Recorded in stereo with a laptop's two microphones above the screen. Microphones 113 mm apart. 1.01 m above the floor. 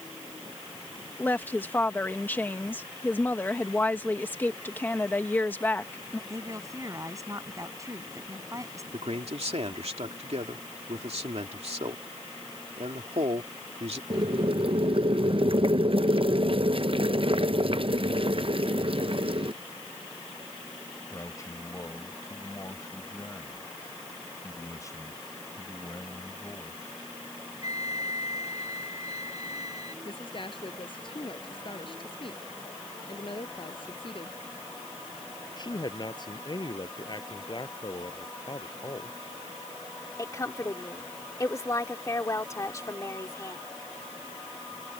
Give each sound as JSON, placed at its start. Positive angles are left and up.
{"t": 1.2, "sound": "a woman speaking", "side_deg": 15}
{"t": 6.3, "sound": "a woman speaking", "side_deg": -30}
{"t": 8.9, "sound": "a man speaking", "side_deg": -65}
{"t": 14.1, "sound": "boiling", "side_deg": -50}
{"t": 21.1, "sound": "a man speaking", "side_deg": 30}
{"t": 27.6, "sound": "a flute", "side_deg": 75}
{"t": 30.1, "sound": "a woman speaking", "side_deg": 50}
{"t": 35.6, "sound": "a man speaking", "side_deg": 40}
{"t": 40.2, "sound": "a woman speaking", "side_deg": 30}